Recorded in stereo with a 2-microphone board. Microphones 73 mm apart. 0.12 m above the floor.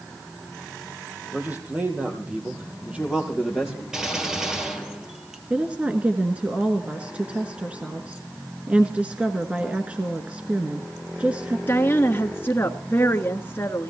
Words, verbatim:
Don't just blame mountain people, but you're welcome to the vestment. It is not given to all of us to test ourselves and discover by actual experiment just how... Diana had stood up very unsteadily.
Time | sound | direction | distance
1.3 | a man speaking | 25° right (ahead or behind) | 4.5 m
3.9 | a gunshot | 10° right (ahead or behind) | 3 m
5.5 | a woman speaking | 20° right (ahead or behind) | 1.5 m
11.7 | a woman speaking | 35° left (ahead or behind) | 1.3 m